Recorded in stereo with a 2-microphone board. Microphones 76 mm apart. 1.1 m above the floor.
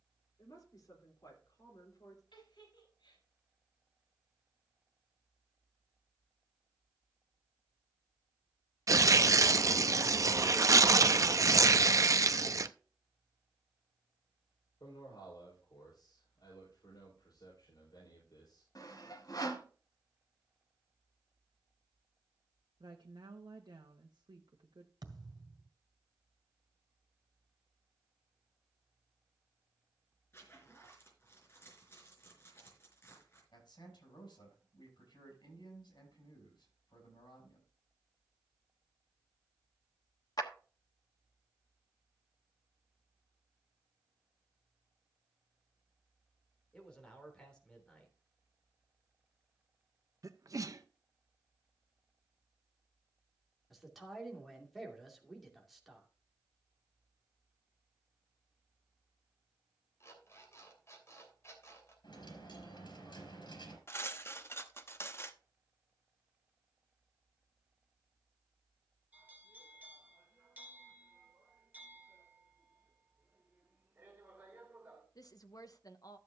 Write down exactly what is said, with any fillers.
It must be something quite common, for it's From Norhala, of course. I looked for no perception of any of this. But I can now lie down and sleep with a good. At Santa Rosa, we procured Indians and canoes for the Maranya. It was an hour past midnight. As the tide and wind favored us, we did not stop. This is worse than all.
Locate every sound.
0.4 s a woman speaking: 55° left (ahead or behind), 3.5 m
2.3 s a giggle: 90° left, 3.5 m
8.9 s tearing paper: 45° right (ahead or behind), 0.5 m
14.8 s a man speaking: 60° left (ahead or behind), 5 m
18.8 s sawing: 55° left (ahead or behind), 2 m
22.8 s a woman speaking: 75° right (ahead or behind), 1.2 m
25.0 s a thud: 70° right (ahead or behind), 1.9 m
30.3 s a zipper: 30° left (ahead or behind), 4 m
33.5 s a man speaking: 75° left (ahead or behind), 7 m
40.4 s a clap: 60° left (ahead or behind), 1.2 m
46.7 s a man speaking: 10° left (ahead or behind), 3 m
50.2 s a sneeze: 50° right (ahead or behind), 0.7 m
53.7 s a man speaking: centre (ahead or behind), 2.5 m
60.0 s an alarm clock: 35° left (ahead or behind), 3 m
62.0 s a dropped coin: 75° left (ahead or behind), 4 m
63.9 s cutlery clinking: 35° left (ahead or behind), 0.7 m
69.1 s a bell: 25° right (ahead or behind), 2.5 m
75.2 s a woman speaking: 55° left (ahead or behind), 1.0 m